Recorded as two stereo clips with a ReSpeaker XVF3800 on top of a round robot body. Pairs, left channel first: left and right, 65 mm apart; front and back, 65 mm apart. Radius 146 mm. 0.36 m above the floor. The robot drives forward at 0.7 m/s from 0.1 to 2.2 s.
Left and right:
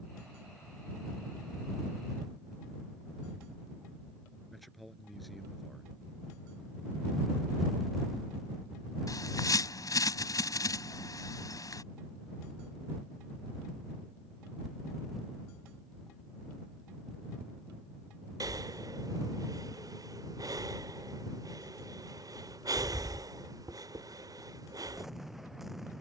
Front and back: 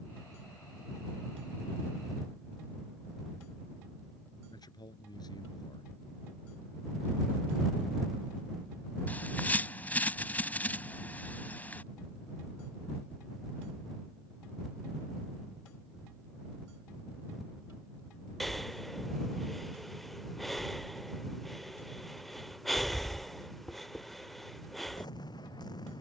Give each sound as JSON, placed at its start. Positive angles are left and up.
{"t": 4.5, "sound": "a man speaking", "azimuth_deg": 0}
{"t": 9.1, "sound": "a bird", "azimuth_deg": 65}
{"t": 18.4, "sound": "breathing", "azimuth_deg": -85}
{"t": 25.0, "sound": "an explosion", "azimuth_deg": -5}